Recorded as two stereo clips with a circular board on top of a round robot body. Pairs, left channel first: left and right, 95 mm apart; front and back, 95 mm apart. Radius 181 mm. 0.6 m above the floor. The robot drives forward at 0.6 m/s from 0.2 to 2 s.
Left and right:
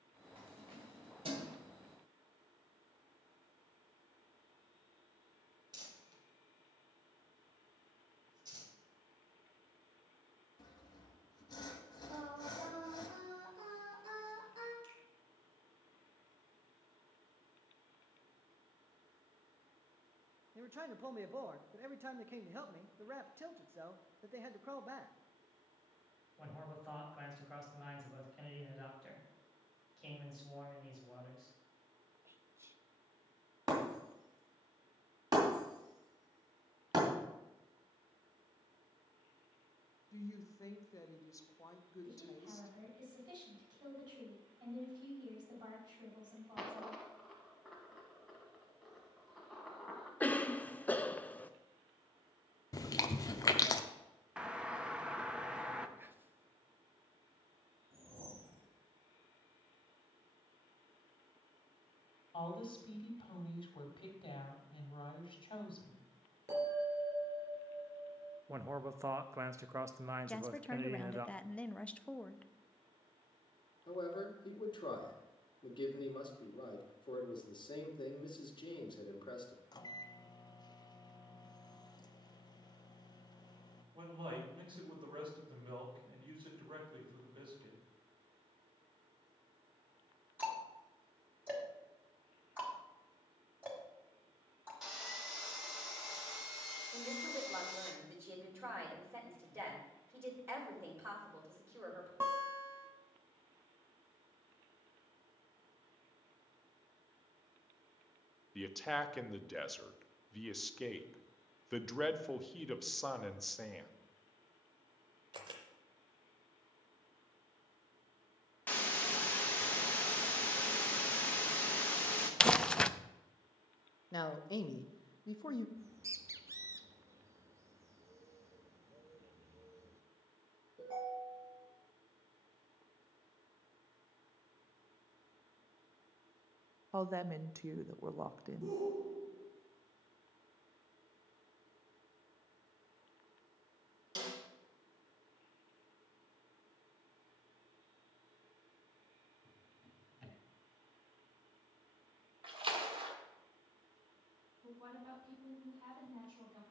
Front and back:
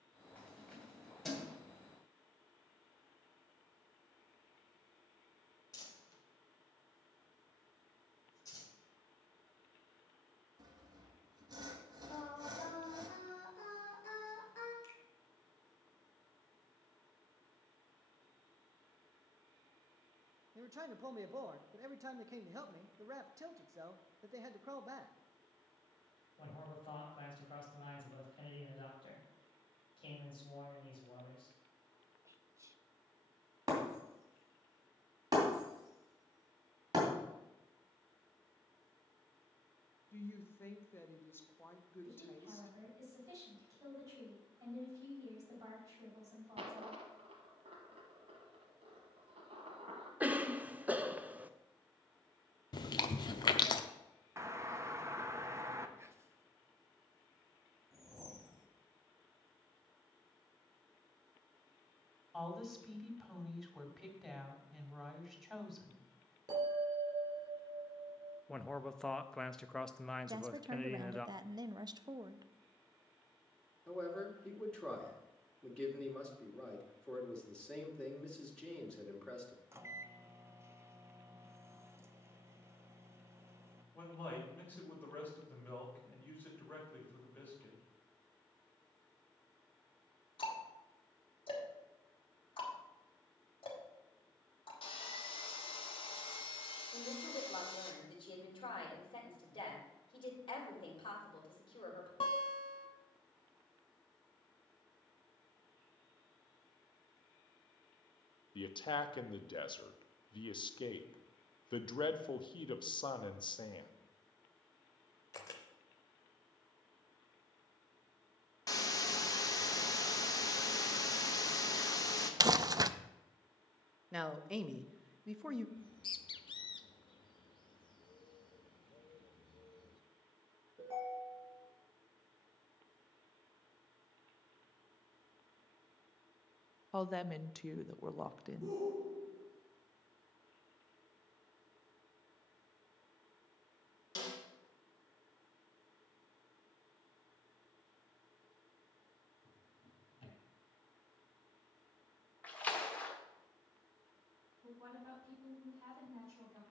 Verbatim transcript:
They were trying to pull me aboard, but every time they came to help me, the raft tilted so that they had to crawl back. One horrible thought glanced across the minds of both Kennedy and the doctor. Cayman sworn in these waters. Do you think that it is quite good taste? Heat, however, is sufficient to kill the tree, and in a few years the bark shrivels and falls out. All the speedy ponies were picked out and riders chosen. One horrible thought glanced across the minds Jasper of both Kennedy and the doctor. Jasper turned around at that and then rushed forward. However, he would try it. McGivney must be right, for it was the same thing Missus James had impressed him. When light, mix it with the rest of the milk and use it directly for the biscuit. When Mister Whitlock learned that she had been tried and sentenced to death, he did everything possible to secure her. The attack in the desert, the escape, the dreadful heat of sun and sand. Now, Amy, before you... All them in too that were locked in. But what about people who have a natural government?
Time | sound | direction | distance
0.3 | keys jangling | 75° right | 2.5 m
5.7 | crumpling | 50° right | 2.5 m
10.6 | sawing | 135° left | 0.9 m
12.1 | singing | 65° right | 2.5 m
14.8 | a finger snap | 60° right | 2 m
20.6 | a man speaking | 145° right | 0.7 m
26.4 | a man speaking | 5° left | 3 m
32.2 | whispering | 135° right | 1.0 m
33.7 | breaking glass | 135° right | 2.5 m
40.1 | a woman speaking | 55° left | 1.4 m
42.0 | a woman speaking | 125° right | 5 m
46.6 | a dropped coin | straight behind | 0.7 m
50.2 | a cough | 135° left | 0.7 m
52.7 | chewing | 40° left | 0.7 m
54.4 | a doorbell | 160° right | 1.1 m
56.0 | whispering | 140° right | 1.1 m
57.9 | a whoosh | 95° right | 2 m
62.3 | a woman speaking | 90° left | 2.5 m
66.5 | a bell | 135° right | 4 m
68.5 | a man speaking | 80° right | 0.6 m
70.3 | a woman speaking | 165° left | 0.7 m
73.9 | a man speaking | 80° left | 1.9 m
79.7 | a microwave | 120° left | 0.9 m
83.9 | a man speaking | 70° right | 4 m
90.4 | ticking | 20° right | 3.5 m
94.8 | sawing | 5° right | 2 m
96.9 | a woman speaking | 25° right | 3.5 m
102.2 | a guitar | 25° right | 1.1 m
108.5 | a man speaking | 5° left | 0.9 m
115.3 | a camera shutter | 55° right | 0.6 m
118.7 | a hiss | 25° left | 1.7 m
122.4 | crumpling | 165° left | 0.6 m
124.1 | a man speaking | 100° left | 0.9 m
125.8 | a bird | 30° right | 0.5 m
130.8 | a ringtone | 115° right | 4.5 m
136.9 | a woman speaking | 85° right | 0.6 m
138.6 | a shout | 135° right | 2 m
144.2 | a snare drum | 50° right | 3 m
149.4 | a drawer | straight ahead | 3 m
152.4 | a splash | 75° right | 1.4 m
154.6 | a woman speaking | 125° right | 4.5 m